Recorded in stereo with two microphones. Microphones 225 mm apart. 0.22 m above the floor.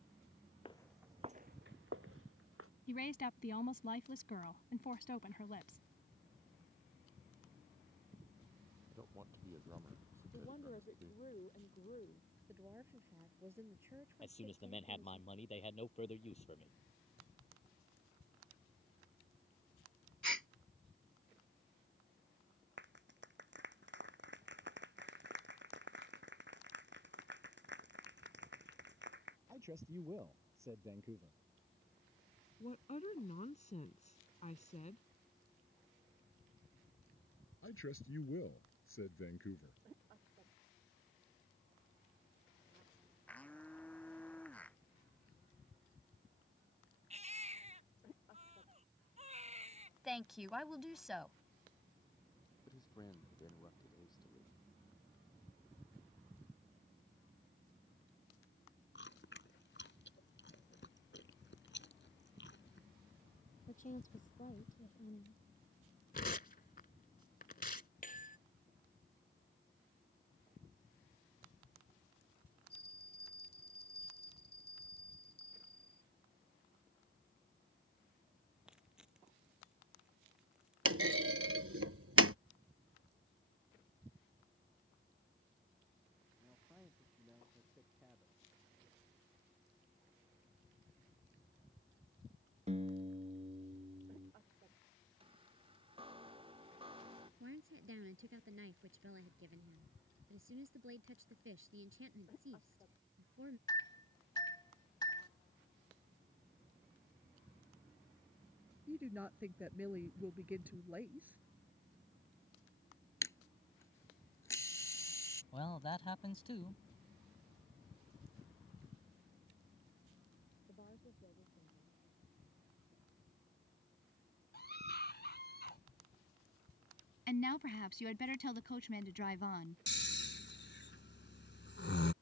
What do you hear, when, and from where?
0.7 s footsteps: 25° left (ahead or behind); by 2.7 s 75° right (ahead or behind)
2.9 s a woman speaking: 40° left (ahead or behind)
8.9 s a man speaking: 10° right (ahead or behind)
10.3 s a woman speaking: 35° left (ahead or behind)
12.5 s a woman speaking: 10° right (ahead or behind)
14.2 s a man speaking: 30° left (ahead or behind)
20.2 s a gasp: 60° right (ahead or behind)
22.8 s a clap: 50° right (ahead or behind)
29.5 s a man speaking: 15° right (ahead or behind)
32.6 s a woman speaking: 30° left (ahead or behind)
37.6 s a man speaking: 70° left (ahead or behind)
43.3 s a blender: 5° left (ahead or behind)
47.1 s a baby crying: 30° right (ahead or behind)
50.0 s a woman speaking: centre (ahead or behind)
52.7 s a man speaking: 15° left (ahead or behind)
59.0 s chewing: 55° left (ahead or behind)
63.7 s a woman speaking: 35° left (ahead or behind)
66.1 s tearing paper: 40° left (ahead or behind)
68.0 s a bell: 35° left (ahead or behind)
72.7 s a bell: 45° left (ahead or behind)
78.7 s crushing: 5° right (ahead or behind)
80.8 s a clunk: 85° right
86.4 s a man speaking: centre (ahead or behind)
92.7 s a guitar: 30° right (ahead or behind)
95.2 s a chime: 25° right (ahead or behind)
97.4 s a woman speaking: 65° right (ahead or behind)
103.7 s a microwave: 20° left (ahead or behind)
108.9 s a woman speaking: 5° right (ahead or behind)
113.2 s a camera shutter: 15° left (ahead or behind)
115.5 s a man speaking: 25° left (ahead or behind)
120.7 s a woman speaking: 45° left (ahead or behind)
124.5 s a scream: 45° left (ahead or behind)
127.3 s a woman speaking: 45° left (ahead or behind)
129.9 s snoring: 55° left (ahead or behind)